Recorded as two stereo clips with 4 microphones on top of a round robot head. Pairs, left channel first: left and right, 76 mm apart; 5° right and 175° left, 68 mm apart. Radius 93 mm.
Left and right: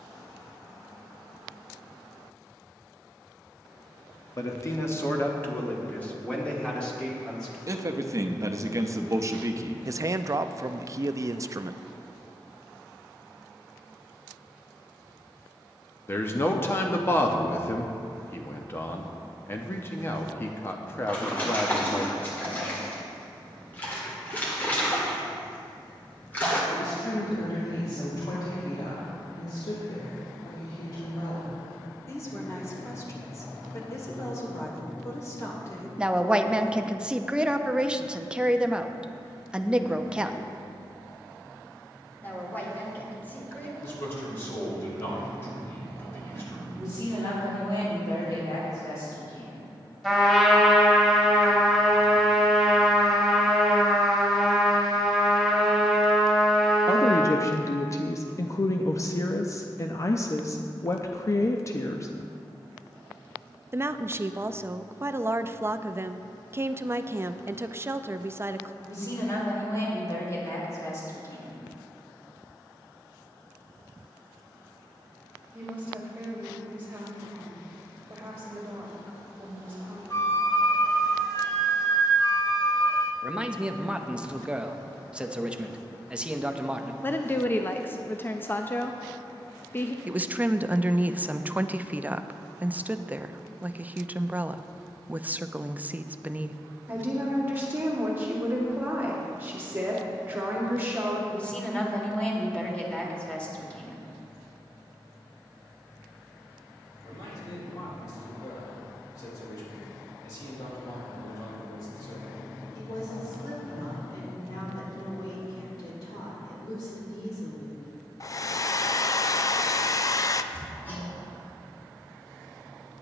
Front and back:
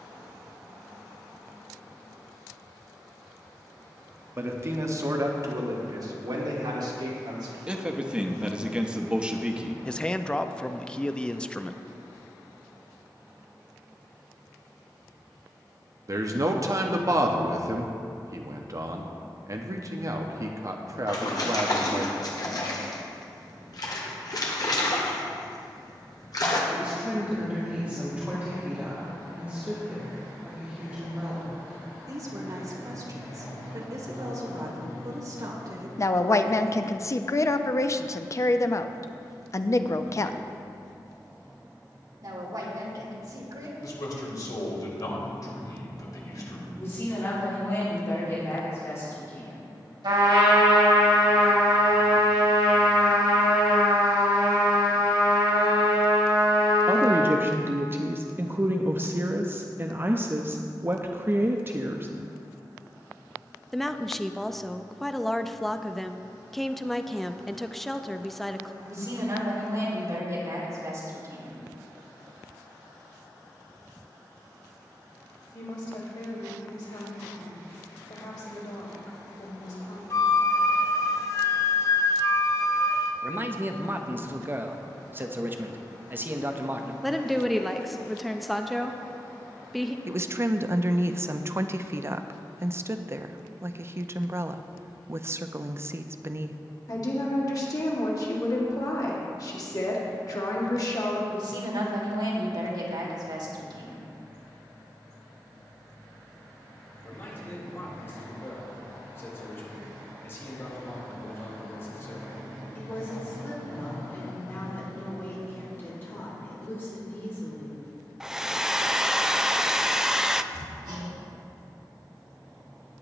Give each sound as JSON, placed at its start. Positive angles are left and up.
{"t": 4.4, "sound": "a man speaking", "azimuth_deg": 125, "distance_m": 1.4}
{"t": 7.7, "sound": "a man speaking", "azimuth_deg": -115, "distance_m": 0.9}
{"t": 9.8, "sound": "a man speaking", "azimuth_deg": -75, "distance_m": 0.5}
{"t": 16.1, "sound": "a man speaking", "azimuth_deg": 145, "distance_m": 0.8}
{"t": 21.1, "sound": "a splash", "azimuth_deg": 20, "distance_m": 1.8}
{"t": 26.7, "sound": "a woman speaking", "azimuth_deg": 105, "distance_m": 2.5}
{"t": 32.1, "sound": "a woman speaking", "azimuth_deg": 140, "distance_m": 2.5}
{"t": 36.0, "sound": "a woman speaking", "azimuth_deg": -15, "distance_m": 0.7}
{"t": 42.2, "sound": "a woman speaking", "azimuth_deg": 155, "distance_m": 3.0}
{"t": 43.8, "sound": "a man speaking", "azimuth_deg": 30, "distance_m": 3.0}
{"t": 46.7, "sound": "a woman speaking", "azimuth_deg": 45, "distance_m": 4.5}
{"t": 50.0, "sound": "a trumpet", "azimuth_deg": 170, "distance_m": 3.5}
{"t": 56.9, "sound": "a woman speaking", "azimuth_deg": 125, "distance_m": 0.7}
{"t": 63.7, "sound": "a woman speaking", "azimuth_deg": -90, "distance_m": 0.5}
{"t": 68.8, "sound": "a woman speaking", "azimuth_deg": 135, "distance_m": 3.5}
{"t": 75.5, "sound": "a woman speaking", "azimuth_deg": -25, "distance_m": 3.5}
{"t": 80.1, "sound": "a flute", "azimuth_deg": 30, "distance_m": 0.5}
{"t": 83.2, "sound": "a man speaking", "azimuth_deg": -160, "distance_m": 0.9}
{"t": 87.0, "sound": "a woman speaking", "azimuth_deg": 85, "distance_m": 0.7}
{"t": 90.0, "sound": "a woman speaking", "azimuth_deg": -155, "distance_m": 0.6}
{"t": 96.9, "sound": "a woman speaking", "azimuth_deg": -30, "distance_m": 2.0}
{"t": 101.3, "sound": "a woman speaking", "azimuth_deg": 165, "distance_m": 2.5}
{"t": 107.0, "sound": "a man speaking", "azimuth_deg": 50, "distance_m": 4.0}
{"t": 112.8, "sound": "a woman speaking", "azimuth_deg": 55, "distance_m": 3.5}
{"t": 118.2, "sound": "a hair dryer", "azimuth_deg": 95, "distance_m": 0.5}
{"t": 120.5, "sound": "hammering", "azimuth_deg": 155, "distance_m": 3.0}